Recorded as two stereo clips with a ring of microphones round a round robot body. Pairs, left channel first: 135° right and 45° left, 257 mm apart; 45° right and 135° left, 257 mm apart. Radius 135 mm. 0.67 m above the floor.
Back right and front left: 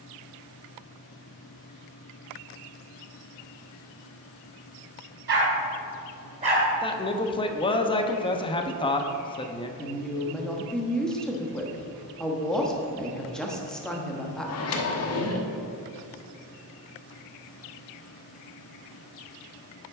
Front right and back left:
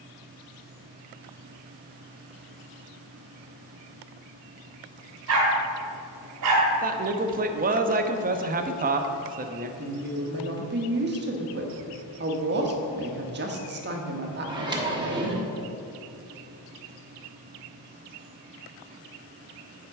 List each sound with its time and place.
5.3 s a dog barking: 95° left, 2.5 m; by 6.7 s 115° left, 1.6 m
6.8 s a man speaking: 165° left, 0.7 m
9.8 s a woman speaking: 140° left, 1.2 m
14.5 s a microwave: 155° right, 1.1 m